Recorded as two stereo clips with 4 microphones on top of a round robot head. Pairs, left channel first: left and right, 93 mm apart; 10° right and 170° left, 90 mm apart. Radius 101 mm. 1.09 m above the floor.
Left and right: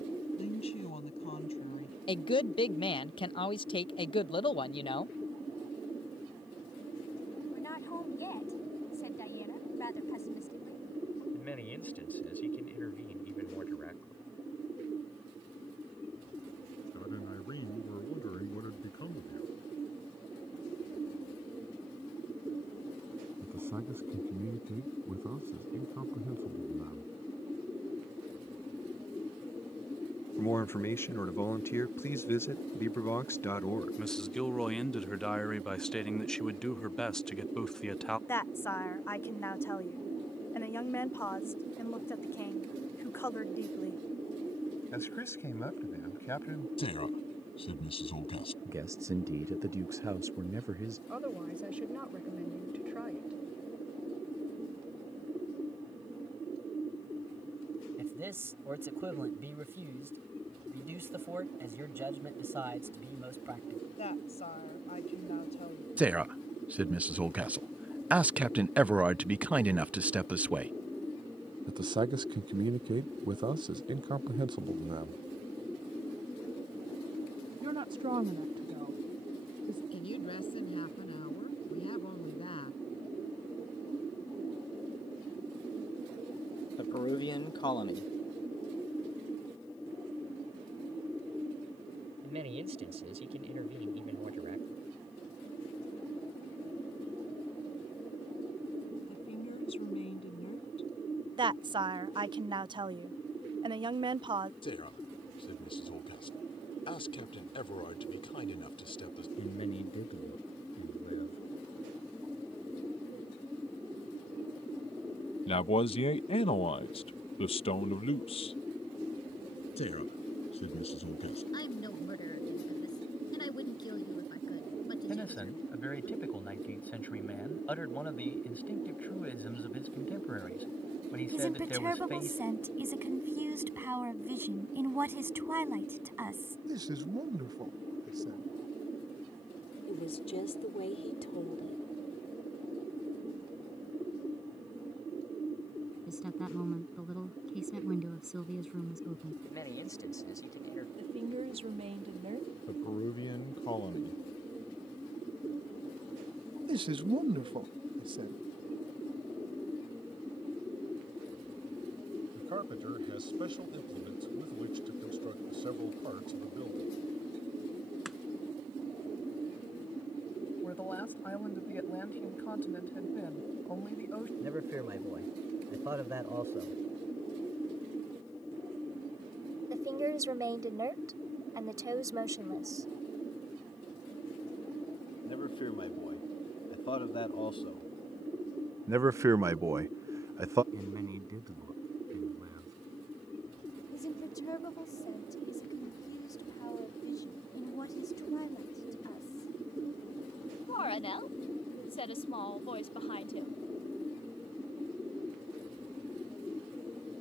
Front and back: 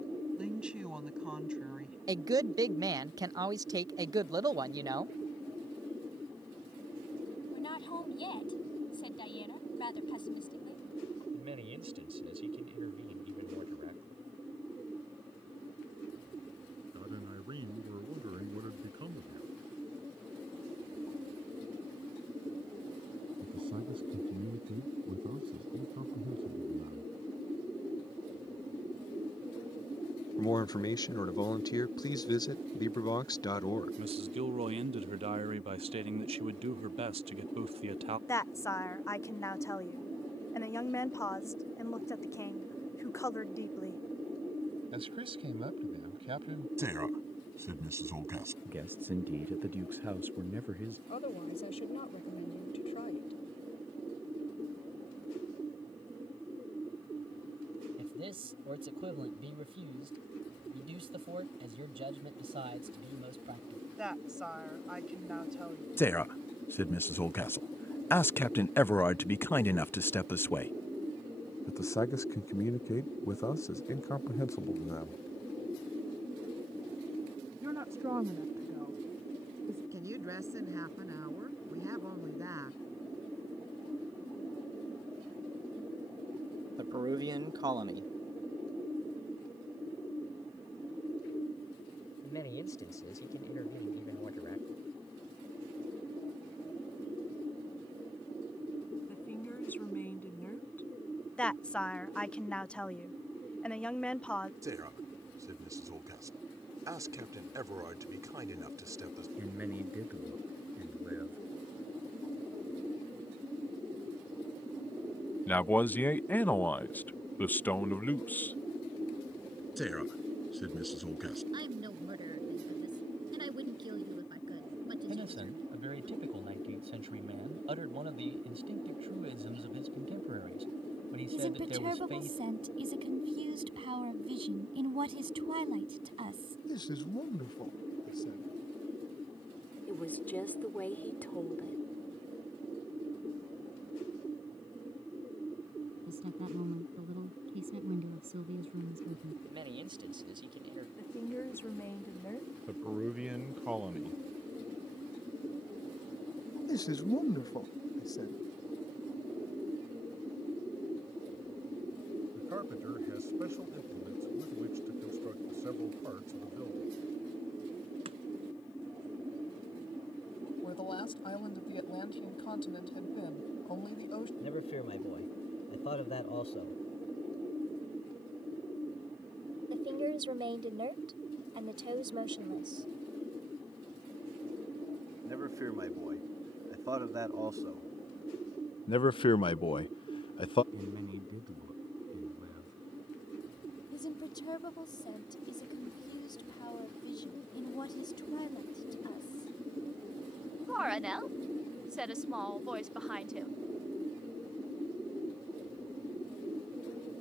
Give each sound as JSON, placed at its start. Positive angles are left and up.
{"t": 0.4, "sound": "a woman speaking", "azimuth_deg": 90}
{"t": 2.1, "sound": "a woman speaking", "azimuth_deg": 120}
{"t": 7.5, "sound": "a woman speaking", "azimuth_deg": 25}
{"t": 11.3, "sound": "a man speaking", "azimuth_deg": 160}
{"t": 16.9, "sound": "a man speaking", "azimuth_deg": 135}
{"t": 23.4, "sound": "a man speaking", "azimuth_deg": -155}
{"t": 30.4, "sound": "a man speaking", "azimuth_deg": 30}
{"t": 34.0, "sound": "a man speaking", "azimuth_deg": 175}
{"t": 38.3, "sound": "a woman speaking", "azimuth_deg": 35}
{"t": 44.9, "sound": "a man speaking", "azimuth_deg": 155}
{"t": 46.8, "sound": "a man speaking", "azimuth_deg": 110}
{"t": 48.6, "sound": "a man speaking", "azimuth_deg": -135}
{"t": 51.1, "sound": "a woman speaking", "azimuth_deg": -10}
{"t": 58.0, "sound": "a man speaking", "azimuth_deg": -155}
{"t": 64.0, "sound": "a woman speaking", "azimuth_deg": 90}
{"t": 66.0, "sound": "a man speaking", "azimuth_deg": -35}
{"t": 71.7, "sound": "a man speaking", "azimuth_deg": -65}
{"t": 77.6, "sound": "a woman speaking", "azimuth_deg": -125}
{"t": 79.9, "sound": "a woman speaking", "azimuth_deg": 115}
{"t": 86.8, "sound": "a man speaking", "azimuth_deg": 130}
{"t": 92.2, "sound": "a man speaking", "azimuth_deg": -70}
{"t": 99.1, "sound": "a woman speaking", "azimuth_deg": 60}
{"t": 101.4, "sound": "a woman speaking", "azimuth_deg": -85}
{"t": 104.6, "sound": "a man speaking", "azimuth_deg": 120}
{"t": 109.4, "sound": "a man speaking", "azimuth_deg": 105}
{"t": 115.5, "sound": "a man speaking", "azimuth_deg": 60}
{"t": 119.8, "sound": "a man speaking", "azimuth_deg": 80}
{"t": 121.5, "sound": "a woman speaking", "azimuth_deg": 135}
{"t": 125.1, "sound": "a man speaking", "azimuth_deg": 165}
{"t": 131.3, "sound": "a woman speaking", "azimuth_deg": -155}
{"t": 136.7, "sound": "a man speaking", "azimuth_deg": -45}
{"t": 139.9, "sound": "a woman speaking", "azimuth_deg": 65}
{"t": 146.1, "sound": "a woman speaking", "azimuth_deg": -175}
{"t": 149.4, "sound": "a man speaking", "azimuth_deg": 145}
{"t": 151.0, "sound": "a woman speaking", "azimuth_deg": -75}
{"t": 152.7, "sound": "a man speaking", "azimuth_deg": 95}
{"t": 156.7, "sound": "a man speaking", "azimuth_deg": -60}
{"t": 162.3, "sound": "a man speaking", "azimuth_deg": -125}
{"t": 168.1, "sound": "chopping", "azimuth_deg": 180}
{"t": 170.6, "sound": "a woman speaking", "azimuth_deg": 15}
{"t": 174.4, "sound": "a man speaking", "azimuth_deg": -20}
{"t": 179.7, "sound": "a woman speaking", "azimuth_deg": -145}
{"t": 185.2, "sound": "a man speaking", "azimuth_deg": 115}
{"t": 188.9, "sound": "a man speaking", "azimuth_deg": -30}
{"t": 190.7, "sound": "a man speaking", "azimuth_deg": -140}
{"t": 193.9, "sound": "a woman speaking", "azimuth_deg": 30}
{"t": 200.7, "sound": "a woman speaking", "azimuth_deg": 90}